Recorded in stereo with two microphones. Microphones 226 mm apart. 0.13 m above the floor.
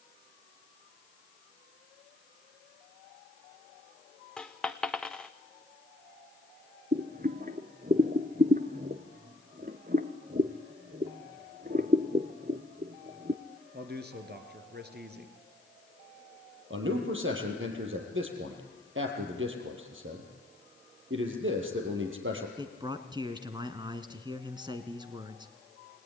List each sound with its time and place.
4.4 s a dropped coin: 5° left (ahead or behind), 1.2 m
6.9 s boiling: 40° right (ahead or behind), 1.0 m
13.7 s a man speaking: 50° right (ahead or behind), 2.5 m
16.7 s a man speaking: 60° right (ahead or behind), 4 m
22.6 s a man speaking: 20° right (ahead or behind), 1.7 m